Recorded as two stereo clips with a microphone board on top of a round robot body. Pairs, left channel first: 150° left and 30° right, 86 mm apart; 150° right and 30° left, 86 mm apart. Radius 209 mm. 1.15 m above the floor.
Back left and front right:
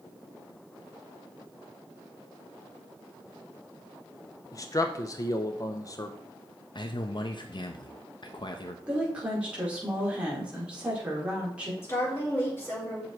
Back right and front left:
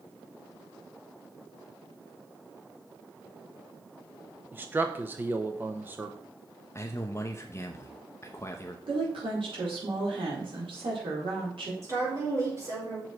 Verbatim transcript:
He struck his heel upon the circle. I have no money for gambling. I quietly... Billy clenched her small hands and set her around Chip. Startling leaps over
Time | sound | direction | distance
4.5 | a man speaking | 100° left | 0.9 m
6.8 | a man speaking | 155° left | 1.0 m
8.9 | a woman speaking | 45° left | 4.5 m
11.8 | a woman speaking | 85° left | 4 m